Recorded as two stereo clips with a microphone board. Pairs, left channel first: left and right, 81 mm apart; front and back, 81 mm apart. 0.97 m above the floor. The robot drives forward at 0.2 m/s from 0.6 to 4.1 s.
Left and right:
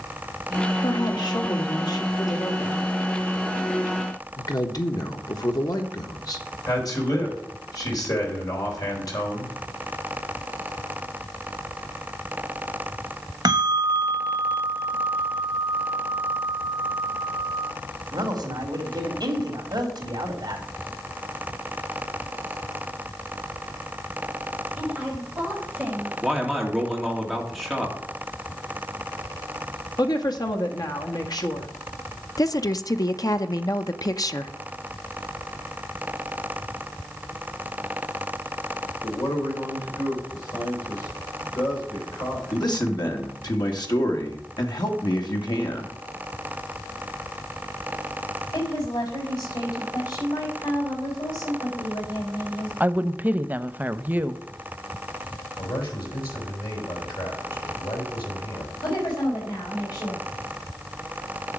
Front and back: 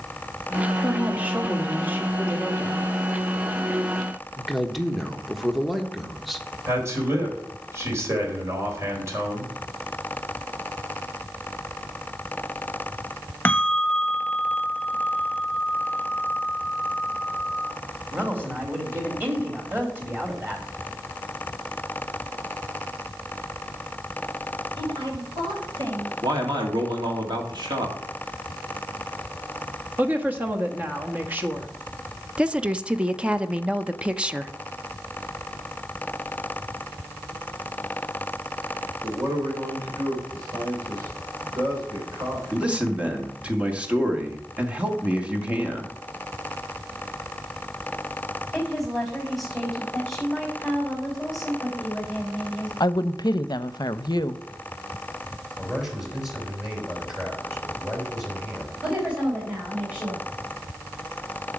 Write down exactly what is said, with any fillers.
Well, how trouble makes you put it away. I think I do know before the light goes. Had to live, she said in an offhand tone. Ruggles and I would have given anything on earth to be out of that. And I bought things. Why am I rolling all about the shop? Look in for some of it now and make sure. Visitors to the Academy know the picture. Well, what are we going to do if the scientist does get caught? Listen then to my story and help me if you can. In his letter, he stated that she might have a little sympathy with him in his... I wouldn't pity them if I were you. A rush was instantly made by the trappers, but light was in hand. Look in for some of it now and make sure.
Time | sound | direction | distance
0.8 | a woman speaking | 105° left | 1.7 m
4.4 | a man speaking | 90° left | 1.2 m
6.7 | a man speaking | 125° left | 4 m
13.4 | a bell | 65° right | 0.7 m
18.1 | a man speaking | 115° right | 3 m
24.8 | a woman speaking | 170° right | 5.5 m
26.2 | a man speaking | straight behind | 2.5 m
30.0 | a woman speaking | 115° left | 1.5 m
32.4 | a woman speaking | 110° left | 0.5 m
39.0 | a man speaking | 130° left | 4.5 m
42.5 | a man speaking | 110° left | 1.8 m
48.5 | a woman speaking | 90° left | 4.5 m
52.8 | a woman speaking | 25° right | 0.5 m
55.6 | a man speaking | 95° left | 5 m
58.8 | a woman speaking | 105° left | 3.5 m